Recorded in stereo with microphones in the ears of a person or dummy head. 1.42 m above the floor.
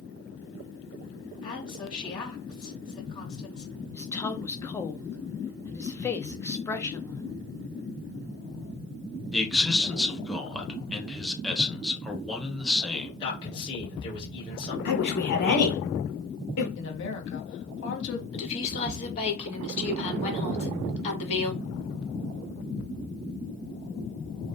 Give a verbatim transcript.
And so she acts, said Constance. His tone was cold, and his face expressionless. The existence of God and his essence are one and the same. Doc could see that there was even some... I wish we had any. In America, farms with... But a few slices of bacon in the stew pan went hot. Add the veal.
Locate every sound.
1.4 s a woman speaking: 25° left (ahead or behind), 0.7 m
3.9 s a woman speaking: 10° left (ahead or behind), 0.6 m
9.3 s a man speaking: centre (ahead or behind), 0.9 m
13.2 s a man speaking: 30° left (ahead or behind), 1.0 m
14.8 s a woman speaking: 55° left (ahead or behind), 1.5 m
16.8 s a woman speaking: 65° left (ahead or behind), 1.3 m
18.3 s a woman speaking: 35° left (ahead or behind), 1.4 m